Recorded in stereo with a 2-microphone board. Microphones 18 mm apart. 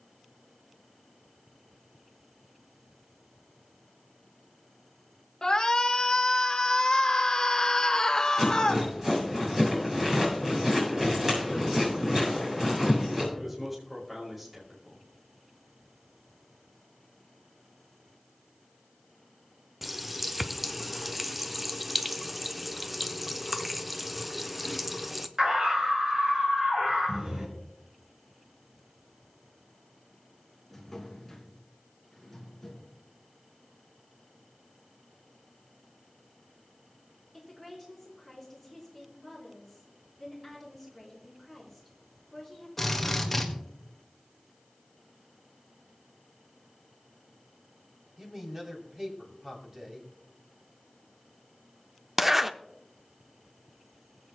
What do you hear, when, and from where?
5.4 s a shout: 45° left (ahead or behind), 1.7 m
8.4 s a rattle: 25° right (ahead or behind), 7 m
13.3 s a man speaking: 10° right (ahead or behind), 2.5 m
19.8 s a running tap: 10° right (ahead or behind), 0.6 m
25.4 s a scream: 55° right (ahead or behind), 6.5 m
30.7 s a drawer: 10° left (ahead or behind), 3 m
37.3 s a woman speaking: centre (ahead or behind), 4.5 m
42.8 s a drill: 10° left (ahead or behind), 1.7 m
48.2 s a man speaking: 25° right (ahead or behind), 3 m
52.2 s a zipper: 15° right (ahead or behind), 0.5 m